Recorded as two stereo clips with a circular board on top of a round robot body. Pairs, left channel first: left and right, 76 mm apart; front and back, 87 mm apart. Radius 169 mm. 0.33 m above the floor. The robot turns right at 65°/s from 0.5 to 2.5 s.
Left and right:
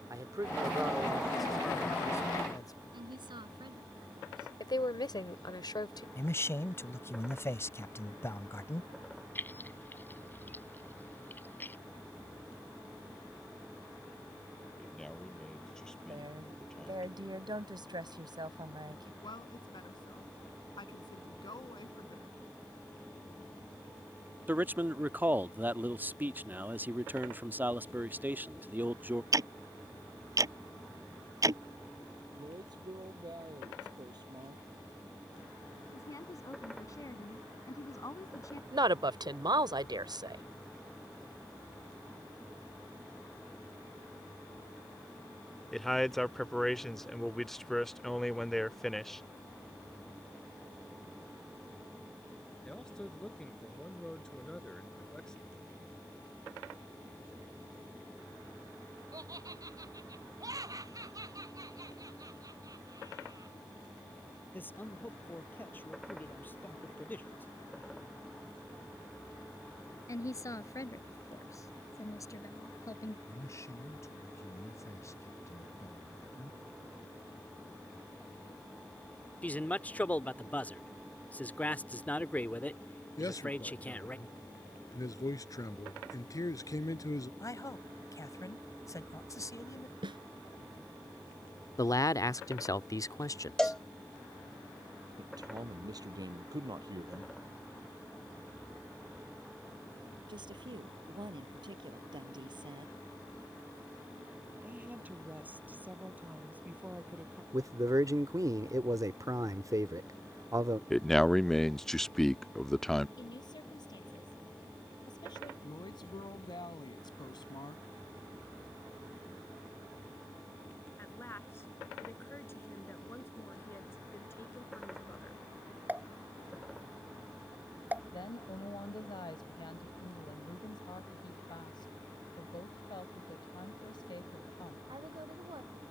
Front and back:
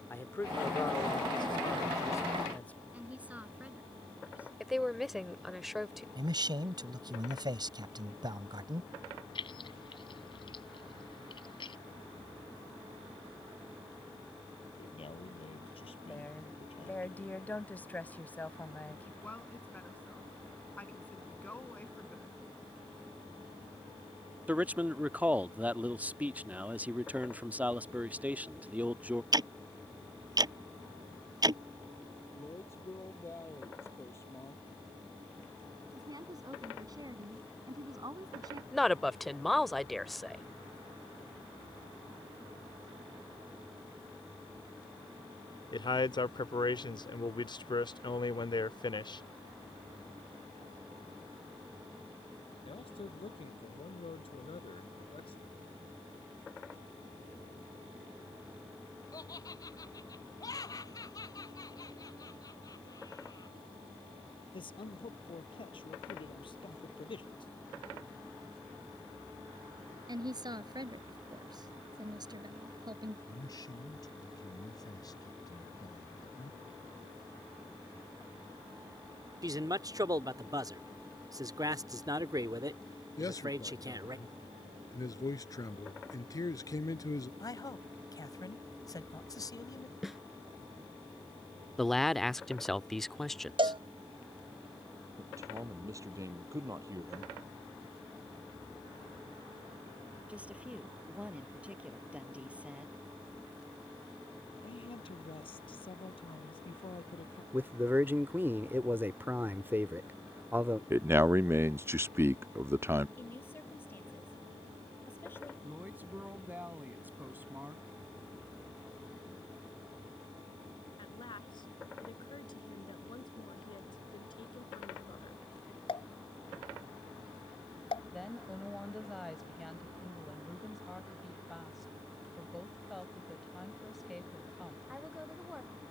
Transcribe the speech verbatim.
I improved my bra and we saw a friend of theirs. If they were missing on a Shrove tube. I'm ashamed to look you in the face, Captain Baumgarten. Yeah, we did. Just there. There, dear, don't distress yourself on that. Well, it's better so. I can simply go away for good. Sir Richmond recalled that little speech now as he returned from Salisbury Station to the old George. Lloydsboro Valley, postmark. His hand was open for charity, and he was always the champ. Not above ten miles, I dare say. It hides our preparations and will be dispersed only when they are finished. They all stood looking from one road to another in perplexity. This unhoped-for catch recruited our stock of provisions. And he saw Frederick, of course, said Mister Bell, helping. I'm ashamed to look you in the face, Captain Baumgarten. She's in much trouble about the buzzard. Says Grass does not agree with it. He's yes, afraid she can't ring. And his voice trembled, and tears came into his... I hope, Catherine, said Aunt Cecilia. The lad asked himself these questions. But Tom and Mister Damon could not hear them. Just a few. One in particular, Dundee said. I had to rest several times before I could have... With the Virgin Queen, it was a prime favorite. Although it now remains to speak of the time. In these circumstances, especially Lloydsboro Valley is postmark. At last, it occurred to him that once more he had been taken from his mother. Then Onawanda's eyes began to kindle and Reuben's heart to beat fast, for both felt he could time to escape his pump. I will go to the war.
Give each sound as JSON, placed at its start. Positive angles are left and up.
{"t": 0.1, "sound": "a man speaking", "azimuth_deg": -60}
{"t": 2.9, "sound": "a woman speaking", "azimuth_deg": -105}
{"t": 4.6, "sound": "a woman speaking", "azimuth_deg": 95}
{"t": 6.2, "sound": "a man speaking", "azimuth_deg": 145}
{"t": 9.3, "sound": "keys jangling", "azimuth_deg": 25}
{"t": 14.8, "sound": "a man speaking", "azimuth_deg": 10}
{"t": 16.1, "sound": "a woman speaking", "azimuth_deg": -70}
{"t": 19.2, "sound": "a woman speaking", "azimuth_deg": 75}
{"t": 24.5, "sound": "a man speaking", "azimuth_deg": -125}
{"t": 29.3, "sound": "ticking", "azimuth_deg": -135}
{"t": 32.3, "sound": "a woman speaking", "azimuth_deg": -60}
{"t": 35.9, "sound": "a woman speaking", "azimuth_deg": 135}
{"t": 38.7, "sound": "a woman speaking", "azimuth_deg": -90}
{"t": 45.7, "sound": "a man speaking", "azimuth_deg": 5}
{"t": 52.6, "sound": "a man speaking", "azimuth_deg": 10}
{"t": 59.1, "sound": "laughter", "azimuth_deg": -50}
{"t": 64.5, "sound": "a man speaking", "azimuth_deg": 25}
{"t": 70.1, "sound": "a woman speaking", "azimuth_deg": 140}
{"t": 73.3, "sound": "a man speaking", "azimuth_deg": 45}
{"t": 79.4, "sound": "a man speaking", "azimuth_deg": 155}
{"t": 83.2, "sound": "a man speaking", "azimuth_deg": 50}
{"t": 87.4, "sound": "a man speaking", "azimuth_deg": 45}
{"t": 90.0, "sound": "a snare drum", "azimuth_deg": -95}
{"t": 91.8, "sound": "a man speaking", "azimuth_deg": 85}
{"t": 93.6, "sound": "a cowbell", "azimuth_deg": 170}
{"t": 95.2, "sound": "a man speaking", "azimuth_deg": -125}
{"t": 100.3, "sound": "a woman speaking", "azimuth_deg": -105}
{"t": 104.6, "sound": "a woman speaking", "azimuth_deg": -20}
{"t": 107.5, "sound": "a man speaking", "azimuth_deg": -120}
{"t": 110.9, "sound": "a man speaking", "azimuth_deg": 170}
{"t": 113.2, "sound": "a woman speaking", "azimuth_deg": 65}
{"t": 115.6, "sound": "a woman speaking", "azimuth_deg": 110}
{"t": 121.0, "sound": "a woman speaking", "azimuth_deg": 30}
{"t": 125.9, "sound": "a pop", "azimuth_deg": -20}
{"t": 128.1, "sound": "a woman speaking", "azimuth_deg": 90}
{"t": 134.9, "sound": "a woman speaking", "azimuth_deg": -95}